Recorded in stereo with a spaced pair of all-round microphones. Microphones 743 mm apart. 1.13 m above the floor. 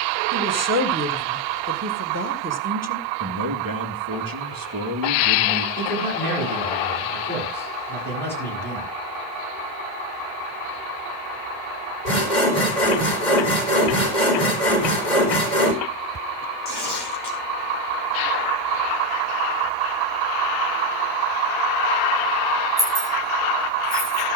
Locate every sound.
0.3 s a woman speaking: 20° right (ahead or behind), 1.4 m
3.2 s a man speaking: 25° right (ahead or behind), 1.7 m
5.8 s a man speaking: 5° left (ahead or behind), 8.5 m
12.1 s sawing: 75° left (ahead or behind), 4 m
16.6 s tearing paper: 30° left (ahead or behind), 2.5 m
22.8 s keys jangling: 20° right (ahead or behind), 9 m